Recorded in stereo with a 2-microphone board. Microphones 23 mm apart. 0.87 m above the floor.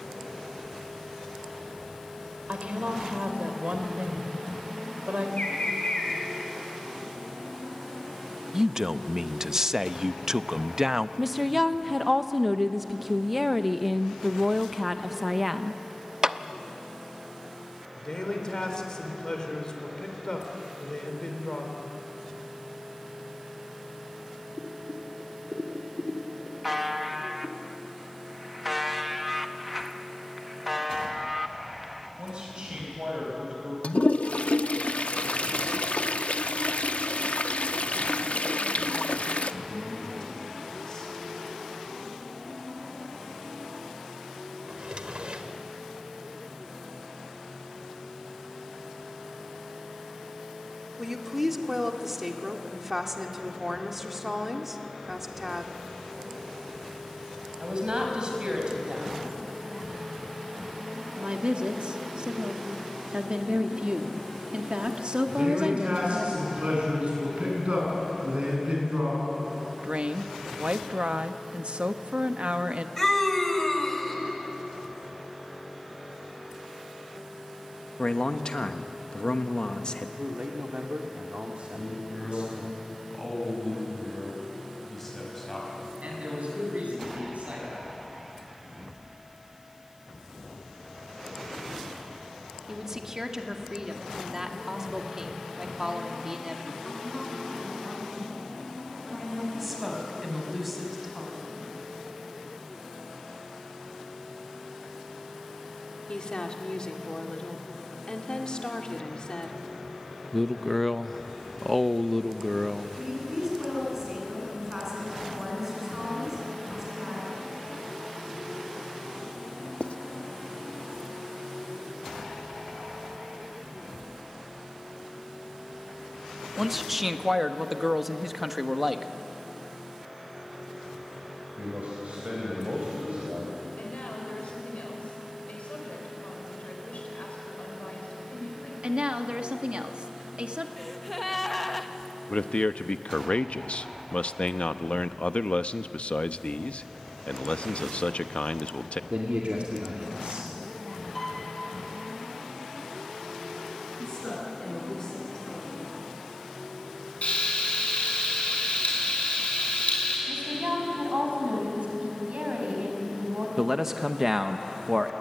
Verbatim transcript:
I cannot have that one thing, but I... You don't mean to say you took him down? Mister Young had also noted this peculiarity in the Royal Cat of Siam. Daily tasks and pleasures were picked up when they had been dropped. Once she inquired what the Will you please coil up the stake rope and fasten it to the horn, Mister Stallings? Asked Tad. I was not dispirited, Dad. My visits, said Loki, have been very few. In fact, so far as I know... tasks and pleasures were picked up when they had been dropped. Drained, wiped dry, and soaked for an hour and... For a long time, the Roman laws had... Through late November and almost seventy years. All over Europe, he stepped south. And there was good reason to be excited. He would secure to her freedom from that possible pain by following the inevitable. He spoke in a lucid tone. He sat musing for a little, and then started and said, Little girl, oh little girl. Will you please put on the stake and fasten it to the horn, Mister Stallings? Once she inquired what the girls in his country were like. We must spend most of this life. And now there is something else. A subject upon which I wish to ask for unbiased opinion. And now there is something else. A subject. But if they are to be courageous, must they not learn other lessons besides these, and lessons of such a kind as will take... Then he addressed the audience. He spoke in a lucid tone. Mister Young had also noticed the peculiarity in the... So let us come down, for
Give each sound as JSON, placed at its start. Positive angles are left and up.
{"t": 2.5, "sound": "a woman speaking", "side_deg": -75, "distance_m": 3.0}
{"t": 5.4, "sound": "a bird", "side_deg": 75, "distance_m": 7.5}
{"t": 8.5, "sound": "a man speaking", "side_deg": -20, "distance_m": 0.5}
{"t": 11.2, "sound": "a woman speaking", "side_deg": -5, "distance_m": 0.8}
{"t": 16.2, "sound": "a clap", "side_deg": -30, "distance_m": 0.6}
{"t": 18.0, "sound": "a man speaking", "side_deg": 35, "distance_m": 4.0}
{"t": 24.6, "sound": "boiling", "side_deg": -70, "distance_m": 3.5}
{"t": 26.6, "sound": "a buzzer", "side_deg": -5, "distance_m": 1.1}
{"t": 32.2, "sound": "a man speaking", "side_deg": -45, "distance_m": 4.5}
{"t": 33.8, "sound": "a toilet flushing", "side_deg": 80, "distance_m": 0.8}
{"t": 39.7, "sound": "a man speaking", "side_deg": 25, "distance_m": 7.0}
{"t": 44.7, "sound": "a drawer", "side_deg": -50, "distance_m": 1.7}
{"t": 51.0, "sound": "a woman speaking", "side_deg": -10, "distance_m": 1.9}
{"t": 57.6, "sound": "a woman speaking", "side_deg": -40, "distance_m": 5.5}
{"t": 61.2, "sound": "a woman speaking", "side_deg": -45, "distance_m": 1.4}
{"t": 65.3, "sound": "a man speaking", "side_deg": -55, "distance_m": 9.5}
{"t": 69.8, "sound": "a woman speaking", "side_deg": -55, "distance_m": 0.9}
{"t": 73.0, "sound": "a scream", "side_deg": 15, "distance_m": 4.0}
{"t": 78.0, "sound": "a man speaking", "side_deg": 40, "distance_m": 1.3}
{"t": 80.2, "sound": "a man speaking", "side_deg": -75, "distance_m": 1.7}
{"t": 81.7, "sound": "a man speaking", "side_deg": 10, "distance_m": 4.5}
{"t": 86.0, "sound": "a man speaking", "side_deg": -80, "distance_m": 8.0}
{"t": 92.7, "sound": "a woman speaking", "side_deg": -20, "distance_m": 2.0}
{"t": 96.8, "sound": "a woman speaking", "side_deg": 5, "distance_m": 7.5}
{"t": 99.5, "sound": "a woman speaking", "side_deg": -5, "distance_m": 5.5}
{"t": 106.1, "sound": "a woman speaking", "side_deg": 40, "distance_m": 2.5}
{"t": 110.3, "sound": "a man speaking", "side_deg": 5, "distance_m": 0.6}
{"t": 113.0, "sound": "a woman speaking", "side_deg": -20, "distance_m": 8.5}
{"t": 119.8, "sound": "writing", "side_deg": 75, "distance_m": 0.7}
{"t": 126.6, "sound": "a man speaking", "side_deg": -5, "distance_m": 1.1}
{"t": 131.6, "sound": "a man speaking", "side_deg": -80, "distance_m": 4.5}
{"t": 133.8, "sound": "a woman speaking", "side_deg": 70, "distance_m": 4.0}
{"t": 138.8, "sound": "a woman speaking", "side_deg": -55, "distance_m": 1.7}
{"t": 140.8, "sound": "a gasp", "side_deg": 10, "distance_m": 1.1}
{"t": 142.3, "sound": "a man speaking", "side_deg": 65, "distance_m": 0.7}
{"t": 149.1, "sound": "a man speaking", "side_deg": -75, "distance_m": 2.0}
{"t": 151.2, "sound": "a piano", "side_deg": 10, "distance_m": 4.0}
{"t": 154.0, "sound": "a woman speaking", "side_deg": 25, "distance_m": 10.0}
{"t": 157.2, "sound": "frying", "side_deg": 80, "distance_m": 7.0}
{"t": 160.3, "sound": "a woman speaking", "side_deg": -85, "distance_m": 5.5}
{"t": 163.6, "sound": "a man speaking", "side_deg": -20, "distance_m": 0.9}